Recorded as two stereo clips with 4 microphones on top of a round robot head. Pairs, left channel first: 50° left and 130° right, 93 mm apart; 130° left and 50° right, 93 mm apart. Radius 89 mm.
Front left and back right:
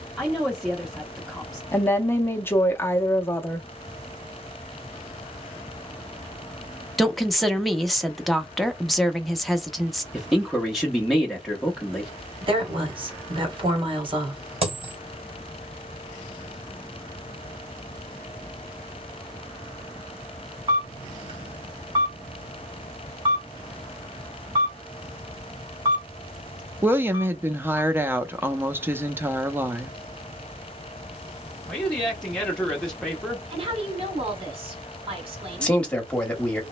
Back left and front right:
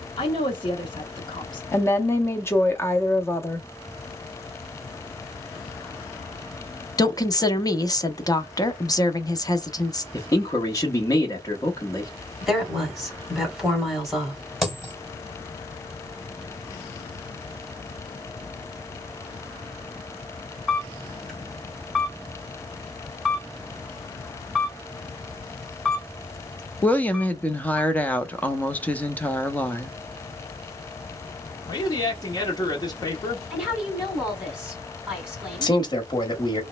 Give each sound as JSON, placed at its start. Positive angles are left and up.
{"t": 0.2, "sound": "a woman speaking", "azimuth_deg": 140, "distance_m": 1.0}
{"t": 1.7, "sound": "a woman speaking", "azimuth_deg": 95, "distance_m": 0.7}
{"t": 7.0, "sound": "a woman speaking", "azimuth_deg": 140, "distance_m": 0.8}
{"t": 10.1, "sound": "a man speaking", "azimuth_deg": 145, "distance_m": 1.0}
{"t": 12.4, "sound": "a woman speaking", "azimuth_deg": -135, "distance_m": 2.0}
{"t": 14.6, "sound": "a dropped coin", "azimuth_deg": -140, "distance_m": 1.8}
{"t": 20.7, "sound": "a camera shutter", "azimuth_deg": -145, "distance_m": 2.0}
{"t": 26.8, "sound": "a woman speaking", "azimuth_deg": -175, "distance_m": 0.7}
{"t": 31.7, "sound": "a man speaking", "azimuth_deg": 130, "distance_m": 1.0}
{"t": 33.5, "sound": "a woman speaking", "azimuth_deg": -130, "distance_m": 2.0}
{"t": 35.6, "sound": "a man speaking", "azimuth_deg": 125, "distance_m": 1.3}